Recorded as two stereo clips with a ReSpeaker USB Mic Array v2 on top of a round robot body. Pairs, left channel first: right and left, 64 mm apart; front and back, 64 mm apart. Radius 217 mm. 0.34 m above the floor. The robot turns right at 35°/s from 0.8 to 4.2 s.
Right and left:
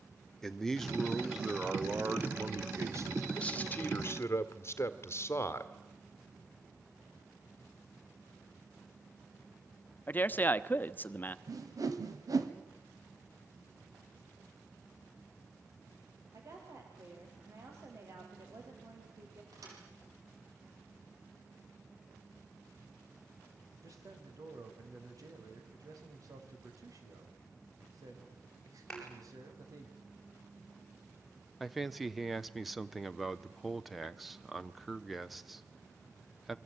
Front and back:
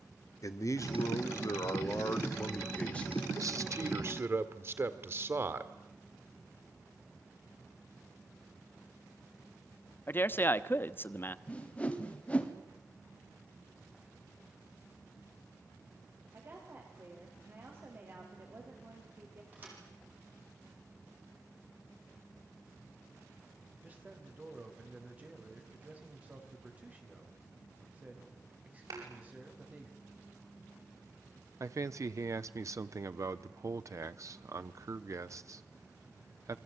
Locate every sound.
0.4 s a man speaking: 10° right, 2.0 m; by 3.2 s 75° left, 2.0 m
3.3 s a man speaking: 165° right, 1.8 m; by 5.7 s 135° right, 1.8 m
10.1 s a man speaking: 40° right, 1.2 m
11.5 s a whoosh: 70° left, 2 m
16.3 s a woman speaking: 125° left, 4 m
19.5 s a thud: 115° left, 7.5 m
23.8 s a man speaking: 115° left, 4 m
28.9 s a clap: 175° right, 9 m
31.6 s a man speaking: straight behind, 1.1 m